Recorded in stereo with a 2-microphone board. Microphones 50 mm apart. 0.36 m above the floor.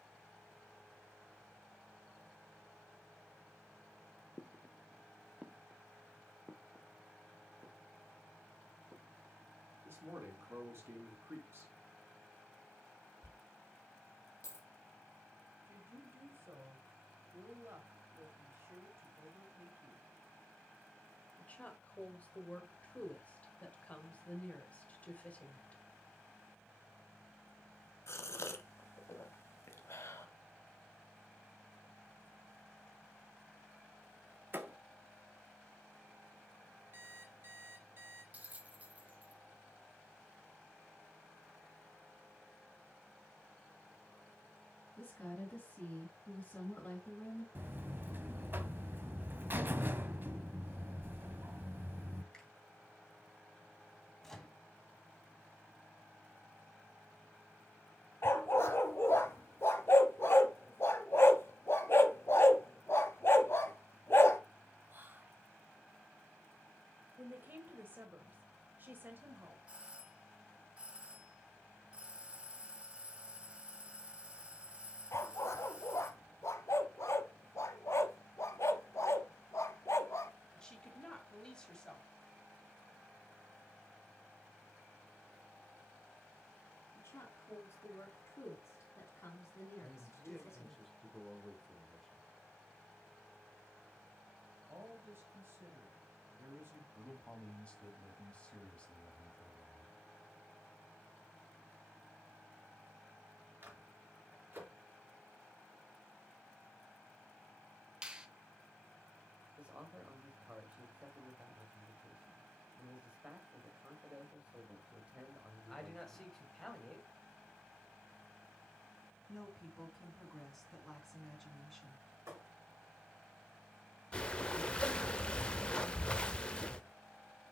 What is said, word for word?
This morning, Carlos gave me the creeps. If you do so, your luck will be sure to overtake you. The chuck holds the work truest that comes the nearest to fitting it. This god of the sea, who was somewhat like the wind. When they came to the suburbs, she sent him home. Herself. The chuck holds the work truest that comes the nearest to fitting it. People over all this considered, there isn't. Little Pauline stood looking seriously at him for a while. His offer on his part she accepted without much hesitation, and was dispatched as a confidential servant to attend on the I do not seek to palliate. No people can progress that lacks imagination.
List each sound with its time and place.
4.4 s footsteps: 55° left (ahead or behind), 0.5 m; by 9.3 s 50° right (ahead or behind), 3.5 m
9.8 s a man speaking: 55° right (ahead or behind), 3 m
13.2 s a dropped coin: 70° left (ahead or behind), 3 m
15.7 s a woman speaking: 50° right (ahead or behind), 2.0 m
21.4 s a woman speaking: 30° left (ahead or behind), 1.6 m
28.1 s a gasp: 60° left (ahead or behind), 1.0 m
34.5 s a thud: 45° right (ahead or behind), 1.0 m
36.9 s an alarm clock: 50° right (ahead or behind), 2 m
38.3 s a bell: 30° right (ahead or behind), 1.1 m
45.0 s a woman speaking: 25° left (ahead or behind), 4 m
47.5 s a buzzer: 40° right (ahead or behind), 0.7 m
52.3 s a finger snap: 15° left (ahead or behind), 3.5 m
54.2 s a microwave: 10° left (ahead or behind), 1.6 m
58.2 s a dog barking: 50° left (ahead or behind), 1.0 m
64.9 s whispering: 40° right (ahead or behind), 1.6 m
67.2 s a woman speaking: 40° right (ahead or behind), 1.3 m
69.7 s a doorbell: 25° right (ahead or behind), 1.3 m
75.1 s a dog barking: 65° left (ahead or behind), 0.7 m
80.5 s a woman speaking: 15° left (ahead or behind), 2 m
87.0 s a woman speaking: 60° left (ahead or behind), 2.5 m
89.8 s a man speaking: 5° left (ahead or behind), 1.0 m
94.7 s a man speaking: 50° right (ahead or behind), 2 m
97.0 s a man speaking: 20° left (ahead or behind), 1.8 m
103.6 s a microwave: 45° right (ahead or behind), 3.5 m
108.0 s a finger snap: 20° right (ahead or behind), 0.9 m
109.6 s a man speaking: 25° right (ahead or behind), 1.9 m
115.7 s a man speaking: 10° left (ahead or behind), 2.5 m
119.3 s a woman speaking: 5° left (ahead or behind), 3 m
122.3 s a thud: 65° right (ahead or behind), 3 m
124.1 s breathing: 20° left (ahead or behind), 0.7 m